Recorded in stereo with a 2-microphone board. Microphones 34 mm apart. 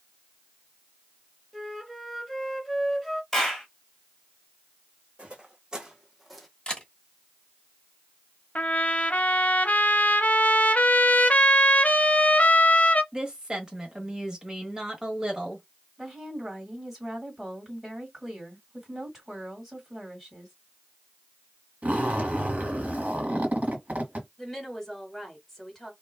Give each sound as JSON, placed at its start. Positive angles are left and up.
{"t": 1.5, "sound": "a flute", "side_deg": 0, "distance_m": 0.7}
{"t": 3.3, "sound": "a clap", "side_deg": 10, "distance_m": 1.4}
{"t": 5.2, "sound": "footsteps", "side_deg": -35, "distance_m": 1.1}
{"t": 6.7, "sound": "a camera shutter", "side_deg": 25, "distance_m": 1.1}
{"t": 8.6, "sound": "a trumpet", "side_deg": 45, "distance_m": 0.5}
{"t": 13.1, "sound": "a woman speaking", "side_deg": -25, "distance_m": 1.2}
{"t": 16.0, "sound": "a woman speaking", "side_deg": -10, "distance_m": 1.6}
{"t": 21.8, "sound": "a zipper", "side_deg": -50, "distance_m": 1.4}
{"t": 24.4, "sound": "a woman speaking", "side_deg": 5, "distance_m": 1.3}